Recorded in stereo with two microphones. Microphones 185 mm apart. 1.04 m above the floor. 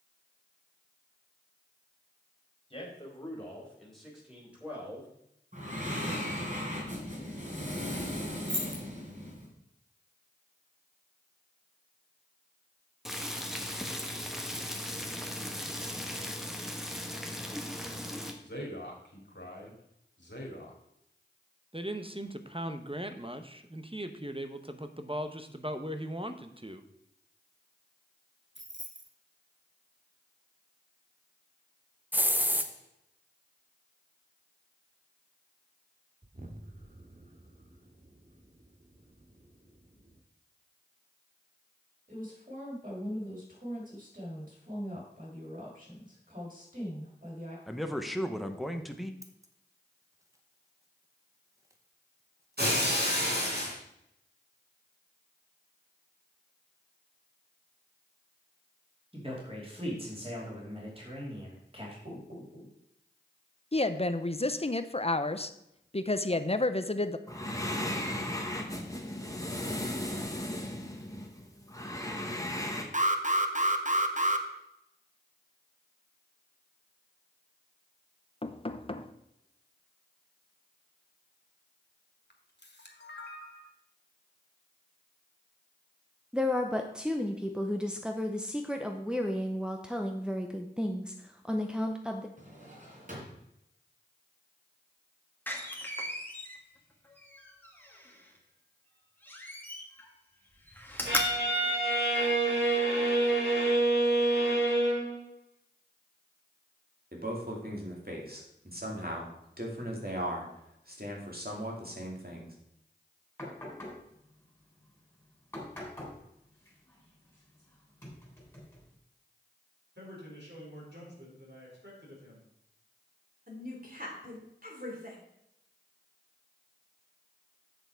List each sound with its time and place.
2.7 s a man speaking: 25° left (ahead or behind), 2.5 m; by 5.1 s 15° right (ahead or behind), 4 m
5.5 s breathing: 45° right (ahead or behind), 2.5 m
8.5 s keys jangling: 75° right (ahead or behind), 3 m
13.1 s boiling: centre (ahead or behind), 1.1 m
18.4 s a man speaking: 75° left (ahead or behind), 2 m
21.7 s a man speaking: 30° right (ahead or behind), 0.8 m
28.6 s keys jangling: 80° right, 1.0 m
32.1 s a hiss: 10° right (ahead or behind), 0.6 m
36.2 s an explosion: 45° right (ahead or behind), 1.0 m
42.1 s a woman speaking: 50° right (ahead or behind), 4 m
47.7 s a man speaking: centre (ahead or behind), 0.8 m
49.2 s scissors: 15° right (ahead or behind), 0.9 m
52.6 s breaking glass: 60° right (ahead or behind), 3.5 m
59.1 s a man speaking: 30° right (ahead or behind), 2.5 m
62.0 s knocking: 60° right (ahead or behind), 4.5 m
63.7 s a woman speaking: 35° left (ahead or behind), 0.5 m
67.3 s breathing: 20° left (ahead or behind), 1.3 m
72.9 s an alarm: 40° right (ahead or behind), 0.7 m
78.4 s knocking: 30° left (ahead or behind), 0.5 m
82.3 s a camera shutter: 70° left (ahead or behind), 1.5 m
86.3 s a woman speaking: 5° right (ahead or behind), 0.7 m
92.4 s a drawer: 45° right (ahead or behind), 2.5 m
95.5 s a door slam: 10° left (ahead or behind), 1.4 m
101.0 s a violin: 85° right, 5.5 m
107.1 s a man speaking: 55° right (ahead or behind), 2.5 m
113.4 s knocking: 10° left (ahead or behind), 3.5 m
120.0 s a man speaking: 70° right (ahead or behind), 4.5 m
123.5 s a woman speaking: 50° right (ahead or behind), 3 m